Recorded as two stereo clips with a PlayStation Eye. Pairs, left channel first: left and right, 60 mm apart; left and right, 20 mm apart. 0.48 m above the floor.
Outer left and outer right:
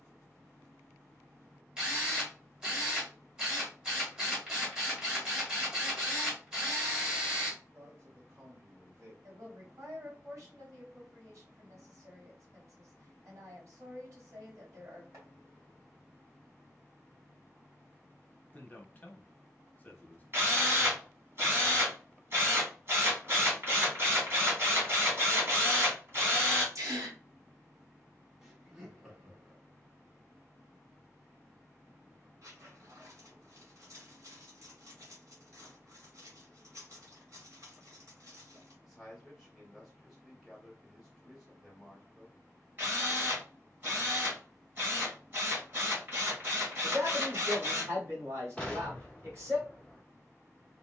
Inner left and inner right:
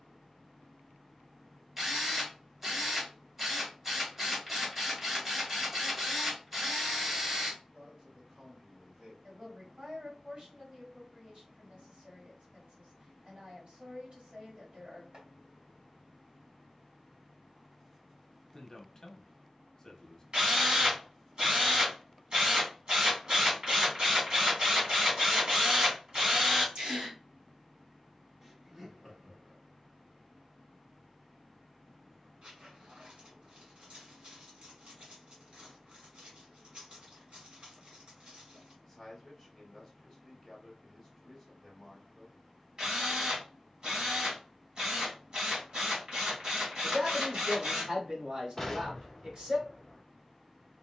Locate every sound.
1.8 s a drill: 15° right (ahead or behind), 1.5 m
7.6 s a man speaking: 50° right (ahead or behind), 1.7 m
9.2 s a woman speaking: 50° right (ahead or behind), 2.5 m
15.1 s chopping: 55° right (ahead or behind), 2 m
18.5 s a man speaking: 30° left (ahead or behind), 0.7 m
20.3 s a drill: 45° right (ahead or behind), 1.8 m
26.8 s a gasp: 60° right (ahead or behind), 1.8 m
28.4 s laughter: 10° right (ahead or behind), 0.8 m
32.4 s a zipper: 60° right (ahead or behind), 1.7 m
38.8 s a man speaking: 10° right (ahead or behind), 1.3 m
42.8 s a drill: 40° right (ahead or behind), 2 m
46.8 s a man speaking: 45° right (ahead or behind), 2.5 m
48.6 s an explosion: 20° left (ahead or behind), 0.9 m